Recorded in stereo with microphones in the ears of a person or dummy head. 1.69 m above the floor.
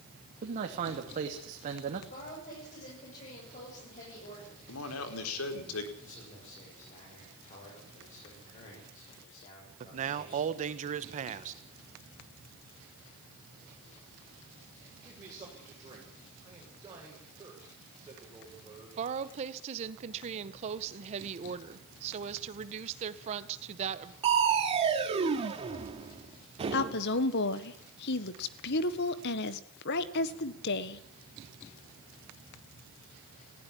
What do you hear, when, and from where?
0.4 s a man speaking: 45° right (ahead or behind), 2.5 m
2.1 s a woman speaking: 40° left (ahead or behind), 9 m
4.7 s a man speaking: 80° left, 4 m
6.0 s a man speaking: 40° left (ahead or behind), 7.5 m
9.8 s a man speaking: 40° right (ahead or behind), 1.6 m
15.0 s a man speaking: 20° right (ahead or behind), 6.5 m
19.0 s a woman speaking: 35° right (ahead or behind), 1.6 m
24.2 s crushing: 30° right (ahead or behind), 2.5 m
26.7 s a woman speaking: 60° left (ahead or behind), 1.7 m